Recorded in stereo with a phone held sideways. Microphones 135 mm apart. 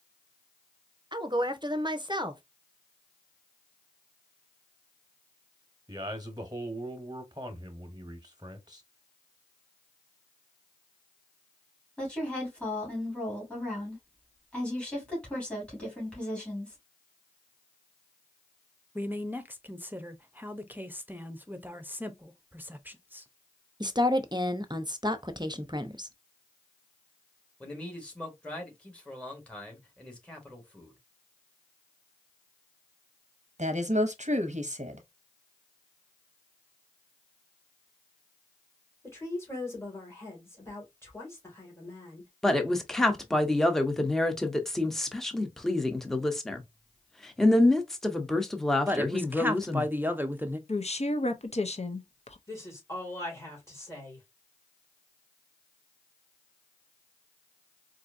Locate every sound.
1.1 s a woman speaking: 35° right (ahead or behind), 0.6 m
5.9 s a man speaking: 30° right (ahead or behind), 1.0 m
12.0 s a woman speaking: 10° left (ahead or behind), 2.5 m
18.9 s a man speaking: 15° right (ahead or behind), 0.6 m
23.8 s a woman speaking: 35° right (ahead or behind), 0.6 m
27.6 s a man speaking: 10° left (ahead or behind), 1.4 m
33.6 s a woman speaking: 65° right (ahead or behind), 0.6 m
39.0 s a woman speaking: 20° left (ahead or behind), 2 m
42.4 s a woman speaking: 5° left (ahead or behind), 0.8 m
48.9 s a woman speaking: 15° right (ahead or behind), 0.6 m
50.7 s a woman speaking: 60° left (ahead or behind), 0.7 m
52.5 s a woman speaking: 25° left (ahead or behind), 2.5 m